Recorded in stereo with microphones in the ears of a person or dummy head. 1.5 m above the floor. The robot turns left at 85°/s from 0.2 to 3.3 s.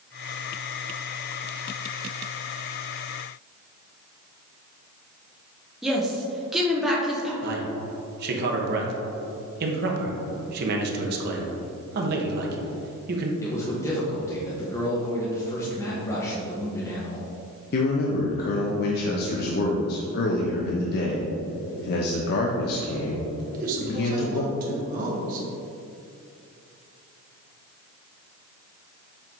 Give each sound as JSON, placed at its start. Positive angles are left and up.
{"t": 5.8, "sound": "a woman speaking", "side_deg": 0, "distance_m": 0.9}
{"t": 7.4, "sound": "a man speaking", "side_deg": -55, "distance_m": 1.2}
{"t": 13.4, "sound": "a man speaking", "side_deg": 20, "distance_m": 1.2}
{"t": 17.7, "sound": "a man speaking", "side_deg": 60, "distance_m": 0.8}
{"t": 23.4, "sound": "a man speaking", "side_deg": -45, "distance_m": 1.8}